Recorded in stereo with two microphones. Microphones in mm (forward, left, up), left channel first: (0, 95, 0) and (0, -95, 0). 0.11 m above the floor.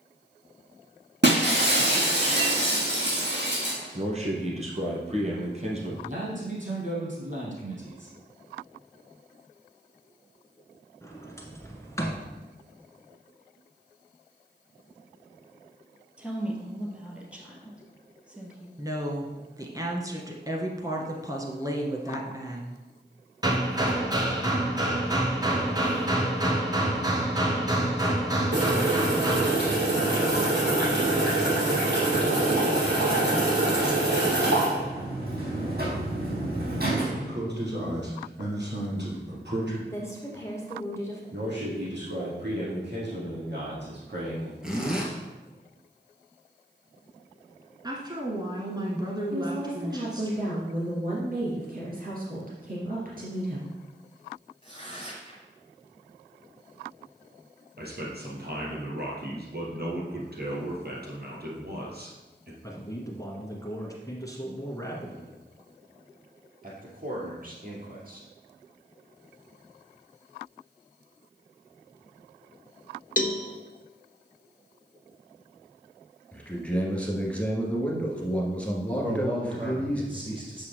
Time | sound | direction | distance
1.2 | breaking glass | 65° right (ahead or behind) | 3 m
3.9 | a man speaking | 35° right (ahead or behind) | 2.5 m
6.0 | a man speaking | 45° right (ahead or behind) | 3.5 m
11.0 | a sliding door | 15° left (ahead or behind) | 1.4 m
16.2 | a woman speaking | 5° right (ahead or behind) | 2 m
18.8 | a woman speaking | 15° right (ahead or behind) | 1.3 m
23.4 | hammering | 20° right (ahead or behind) | 1.5 m
28.5 | boiling | 65° right (ahead or behind) | 4 m
34.8 | a buzzer | 55° right (ahead or behind) | 4 m
37.1 | a man speaking | 65° right (ahead or behind) | 3.5 m
39.9 | a woman speaking | 15° left (ahead or behind) | 2.5 m
41.3 | a man speaking | 65° right (ahead or behind) | 4 m
44.6 | a zipper | 5° right (ahead or behind) | 1.6 m
47.8 | a woman speaking | 20° right (ahead or behind) | 1.2 m
49.3 | a woman speaking | 45° right (ahead or behind) | 2.5 m
54.6 | tearing paper | 25° left (ahead or behind) | 2 m
57.8 | a man speaking | 55° right (ahead or behind) | 2.5 m
62.6 | a man speaking | 20° left (ahead or behind) | 1.4 m
66.6 | a man speaking | 45° right (ahead or behind) | 3 m
73.2 | a cowbell | 45° left (ahead or behind) | 1.0 m
76.3 | a man speaking | 5° left (ahead or behind) | 1.8 m
79.0 | a man speaking | 25° right (ahead or behind) | 3 m